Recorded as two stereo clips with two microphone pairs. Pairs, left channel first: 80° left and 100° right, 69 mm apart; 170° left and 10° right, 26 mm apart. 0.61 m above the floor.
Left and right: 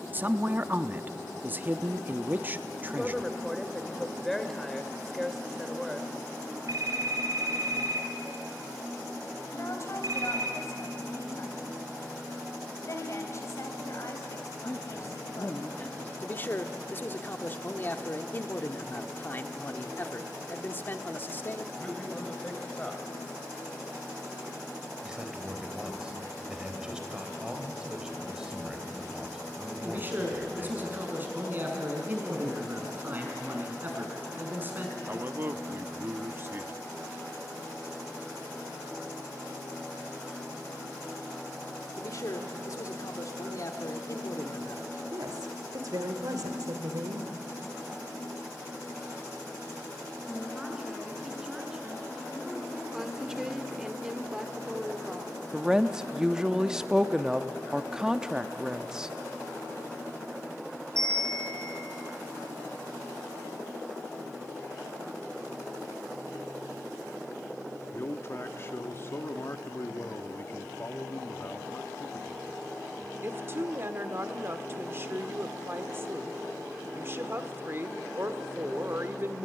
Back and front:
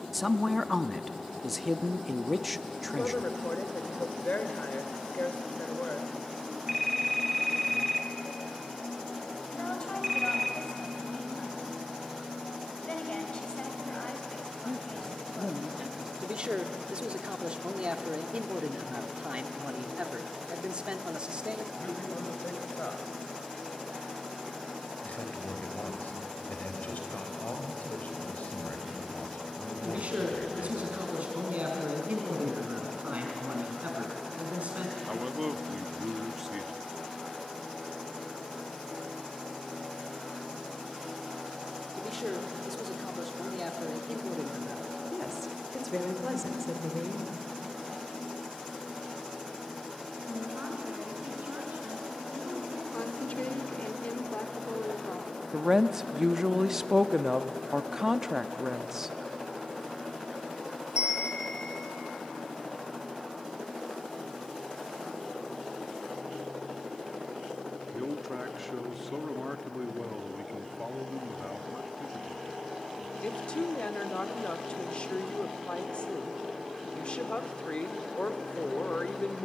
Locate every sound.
0.1 s a woman speaking: 85° right, 0.7 m
2.9 s a woman speaking: 165° left, 2 m
6.7 s a phone ringing: 105° right, 2.5 m
9.5 s a woman speaking: 120° left, 4 m
14.7 s a woman speaking: 45° left, 1.0 m
16.2 s a man speaking: 25° left, 1.3 m
21.8 s a man speaking: 150° left, 3 m
25.0 s a man speaking: straight behind, 3 m
29.8 s a man speaking: 40° right, 5 m
35.1 s a man speaking: 70° right, 1.0 m
42.0 s a man speaking: 80° left, 2.0 m
45.1 s a woman speaking: 100° right, 1.9 m
50.3 s a woman speaking: 20° right, 5.5 m
52.9 s a woman speaking: straight behind, 1.5 m
55.5 s a woman speaking: 35° right, 0.8 m
61.0 s a bell: 65° right, 7.5 m
67.9 s a man speaking: 65° left, 1.0 m
73.2 s a woman speaking: 150° right, 1.4 m